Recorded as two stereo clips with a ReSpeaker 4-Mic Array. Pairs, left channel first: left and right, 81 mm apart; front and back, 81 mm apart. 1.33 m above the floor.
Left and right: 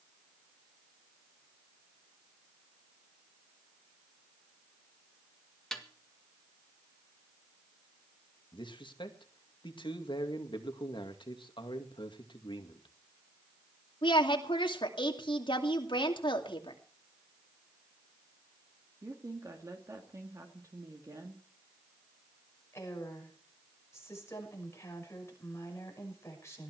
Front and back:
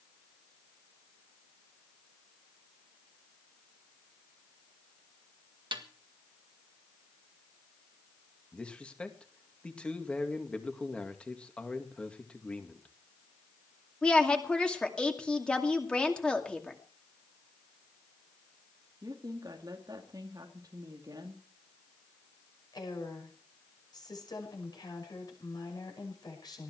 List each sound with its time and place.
5.7 s a snare drum: 175° left, 1.7 m
8.5 s a man speaking: 75° left, 2 m
14.0 s a woman speaking: 80° left, 2.5 m
19.0 s a woman speaking: 140° right, 2 m
22.7 s a woman speaking: 35° left, 6 m